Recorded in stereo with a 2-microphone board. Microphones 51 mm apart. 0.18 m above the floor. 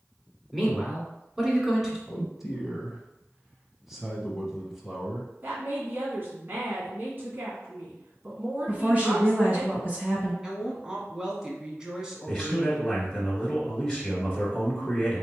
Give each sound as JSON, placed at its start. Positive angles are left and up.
{"t": 0.5, "sound": "a man speaking", "side_deg": -5, "distance_m": 1.6}
{"t": 2.1, "sound": "a man speaking", "side_deg": -5, "distance_m": 1.1}
{"t": 5.4, "sound": "a woman speaking", "side_deg": -35, "distance_m": 2.0}
{"t": 8.7, "sound": "a woman speaking", "side_deg": -30, "distance_m": 1.6}
{"t": 10.4, "sound": "a woman speaking", "side_deg": -10, "distance_m": 1.3}
{"t": 12.3, "sound": "a man speaking", "side_deg": 5, "distance_m": 1.4}